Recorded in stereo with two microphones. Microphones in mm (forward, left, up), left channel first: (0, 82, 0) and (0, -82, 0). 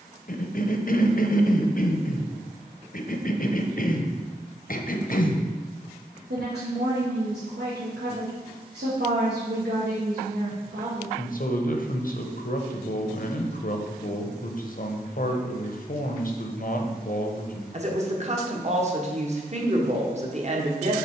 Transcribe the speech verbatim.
The next morning he was quite recovered, so far as regarding his inert body. And so the difference of corruptible and incorruptible, which is on the part of the forms, does not involve. As it was the custom also to use finger bowls at the end of death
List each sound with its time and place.
0.3 s a cough: 60° left (ahead or behind), 0.7 m
6.3 s a woman speaking: 85° right, 1.1 m
11.2 s a man speaking: 60° left (ahead or behind), 0.8 m
17.7 s a woman speaking: 45° right (ahead or behind), 1.2 m